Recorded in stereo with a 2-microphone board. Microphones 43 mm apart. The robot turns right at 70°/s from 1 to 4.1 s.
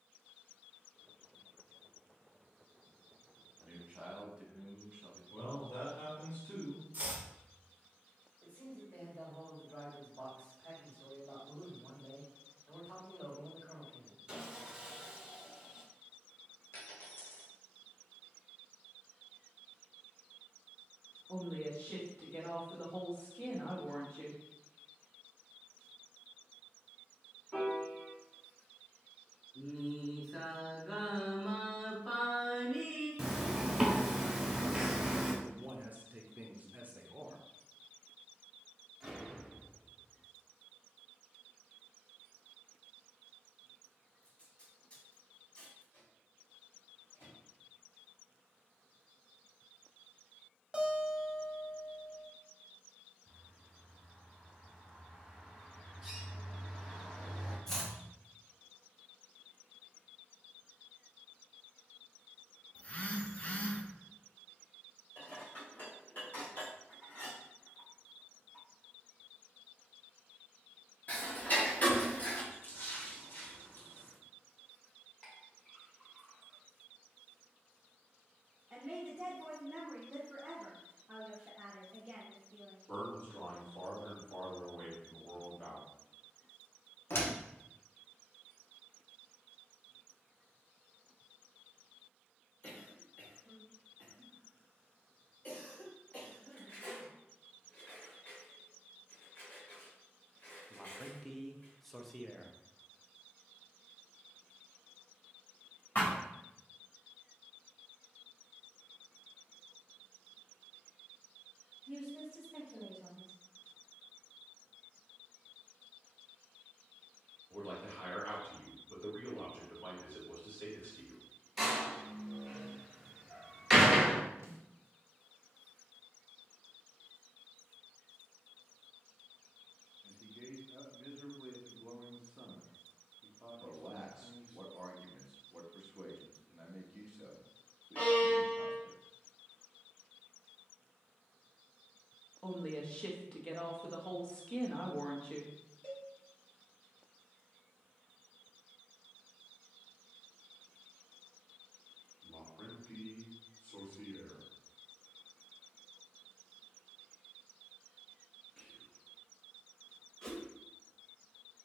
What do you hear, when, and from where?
3.6 s a man speaking: 70° right, 1.2 m; by 5.2 s 40° right, 1.2 m
5.3 s a man speaking: 60° left (ahead or behind), 1.9 m
6.9 s chopping: 40° right (ahead or behind), 0.8 m
8.4 s a man speaking: 45° left (ahead or behind), 1.9 m
14.3 s sawing: 20° right (ahead or behind), 0.9 m
16.7 s a dropped coin: 70° left (ahead or behind), 1.2 m
21.3 s a woman speaking: 40° left (ahead or behind), 1.5 m
27.5 s a piano: 20° left (ahead or behind), 1.4 m
29.6 s singing: 5° left (ahead or behind), 1.1 m
33.2 s a zipper: 15° right (ahead or behind), 1.0 m
35.4 s a man speaking: 45° right (ahead or behind), 0.6 m
39.0 s an explosion: 5° right (ahead or behind), 0.8 m
44.2 s tape being pulled: 35° left (ahead or behind), 1.7 m
45.9 s a microwave: 70° left (ahead or behind), 1.9 m
50.7 s a guitar: 20° right (ahead or behind), 1.2 m
53.3 s a bird: 10° right (ahead or behind), 1.7 m
57.7 s chopping: 10° left (ahead or behind), 0.8 m
62.8 s a phone buzzing: 35° left (ahead or behind), 0.5 m
65.2 s dishes clattering: 35° left (ahead or behind), 1.9 m
71.1 s ticking: 40° left (ahead or behind), 1.4 m
72.5 s a splash: 60° left (ahead or behind), 1.1 m
75.2 s a clink: 10° left (ahead or behind), 2 m
78.7 s a woman speaking: 15° right (ahead or behind), 0.8 m
82.9 s a man speaking: 40° left (ahead or behind), 1.5 m
87.1 s a door slam: 70° left (ahead or behind), 1.0 m
92.6 s a cough: 30° left (ahead or behind), 1.6 m
96.5 s cutlery clinking: 35° left (ahead or behind), 1.9 m
100.7 s a man speaking: 5° left (ahead or behind), 0.5 m
106.0 s a thud: 45° left (ahead or behind), 1.9 m
111.9 s a woman speaking: 25° right (ahead or behind), 1.2 m
117.5 s a man speaking: 45° left (ahead or behind), 2 m
121.6 s a door slam: centre (ahead or behind), 1.3 m
124.4 s a snare drum: 80° right, 0.6 m
130.0 s a man speaking: 15° right (ahead or behind), 0.7 m
133.6 s a man speaking: 10° right (ahead or behind), 0.9 m
137.9 s a violin: 45° left (ahead or behind), 2 m
142.4 s a woman speaking: 25° left (ahead or behind), 0.9 m
145.8 s a cowbell: 30° left (ahead or behind), 1.2 m
152.2 s a man speaking: 45° left (ahead or behind), 1.5 m
158.6 s whispering: 15° left (ahead or behind), 0.6 m
160.2 s a whoosh: 20° left (ahead or behind), 0.7 m